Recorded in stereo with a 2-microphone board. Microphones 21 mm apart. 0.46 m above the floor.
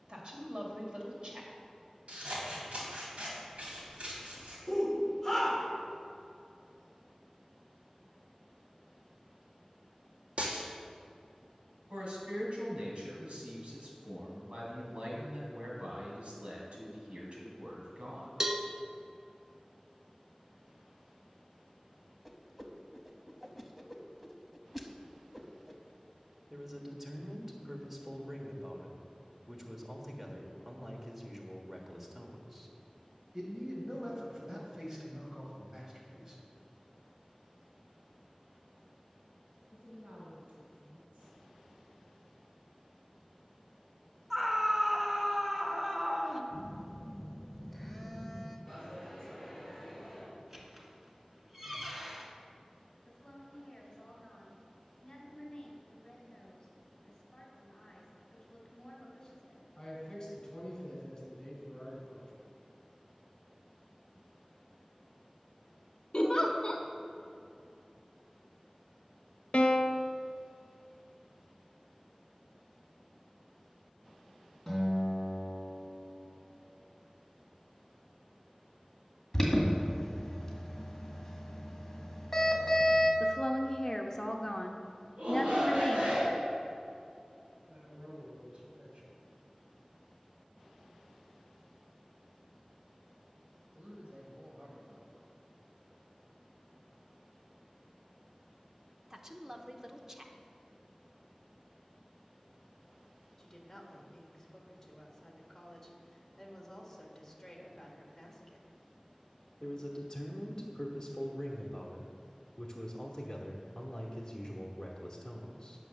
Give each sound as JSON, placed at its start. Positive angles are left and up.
{"t": 0.1, "sound": "a woman speaking", "side_deg": -45, "distance_m": 2.0}
{"t": 2.1, "sound": "scissors", "side_deg": -70, "distance_m": 3.0}
{"t": 4.7, "sound": "a shout", "side_deg": 10, "distance_m": 1.3}
{"t": 10.4, "sound": "breaking glass", "side_deg": -65, "distance_m": 2.0}
{"t": 11.9, "sound": "a man speaking", "side_deg": -60, "distance_m": 3.0}
{"t": 18.4, "sound": "a cowbell", "side_deg": -30, "distance_m": 0.9}
{"t": 22.2, "sound": "a whoosh", "side_deg": 0, "distance_m": 0.9}
{"t": 26.5, "sound": "a man speaking", "side_deg": -10, "distance_m": 1.4}
{"t": 33.3, "sound": "a man speaking", "side_deg": -30, "distance_m": 2.5}
{"t": 39.7, "sound": "a woman speaking", "side_deg": -65, "distance_m": 3.0}
{"t": 44.3, "sound": "a scream", "side_deg": -10, "distance_m": 1.2}
{"t": 46.5, "sound": "a phone buzzing", "side_deg": 10, "distance_m": 1.5}
{"t": 48.7, "sound": "a dropped coin", "side_deg": -10, "distance_m": 4.0}
{"t": 50.4, "sound": "a squeak", "side_deg": -10, "distance_m": 1.4}
{"t": 53.0, "sound": "a woman speaking", "side_deg": 20, "distance_m": 3.0}
{"t": 59.8, "sound": "a man speaking", "side_deg": 20, "distance_m": 3.5}
{"t": 66.1, "sound": "a giggle", "side_deg": 30, "distance_m": 1.1}
{"t": 69.5, "sound": "a piano", "side_deg": 55, "distance_m": 0.5}
{"t": 74.7, "sound": "a guitar", "side_deg": -5, "distance_m": 3.0}
{"t": 79.3, "sound": "an alarm", "side_deg": 10, "distance_m": 1.8}
{"t": 83.2, "sound": "a woman speaking", "side_deg": 20, "distance_m": 0.8}
{"t": 85.2, "sound": "a shout", "side_deg": -80, "distance_m": 3.5}
{"t": 87.7, "sound": "a man speaking", "side_deg": -55, "distance_m": 2.5}
{"t": 93.8, "sound": "a man speaking", "side_deg": -60, "distance_m": 2.0}
{"t": 99.1, "sound": "a woman speaking", "side_deg": -25, "distance_m": 0.8}
{"t": 103.4, "sound": "a woman speaking", "side_deg": 10, "distance_m": 1.6}
{"t": 109.6, "sound": "a man speaking", "side_deg": 25, "distance_m": 1.0}